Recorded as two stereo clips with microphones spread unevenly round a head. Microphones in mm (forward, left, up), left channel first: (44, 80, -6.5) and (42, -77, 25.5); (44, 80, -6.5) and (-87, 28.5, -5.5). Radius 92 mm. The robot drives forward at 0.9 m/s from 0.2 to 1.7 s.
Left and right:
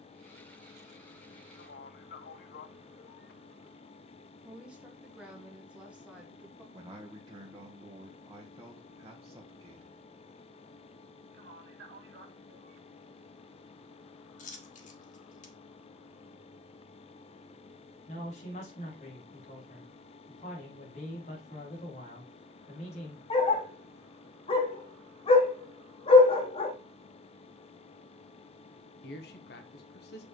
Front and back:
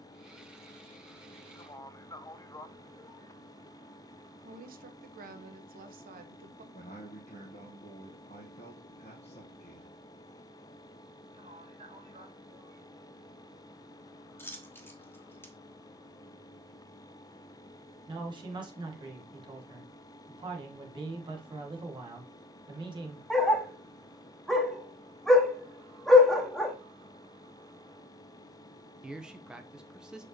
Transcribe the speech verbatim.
Come on, is that only run? When we struck the ground on its left side, the propulsion... When I returned on board, I felt half suffocated. Come on, is that only run? No, she must not grieve, he told her. The parting would be but for a little while. The meeting... Here she practiced persistence.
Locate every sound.
1.6 s a man speaking: 70° left, 0.8 m; by 3.4 s 80° left, 0.7 m
4.3 s a woman speaking: 175° right, 1.2 m
6.7 s a man speaking: 30° right, 1.2 m
11.3 s a man speaking: 100° right, 1.7 m
14.4 s a dropped coin: 85° left, 1.3 m
18.1 s a man speaking: 145° left, 2 m
23.3 s a dog barking: 105° left, 1.1 m
29.0 s a man speaking: 120° left, 0.8 m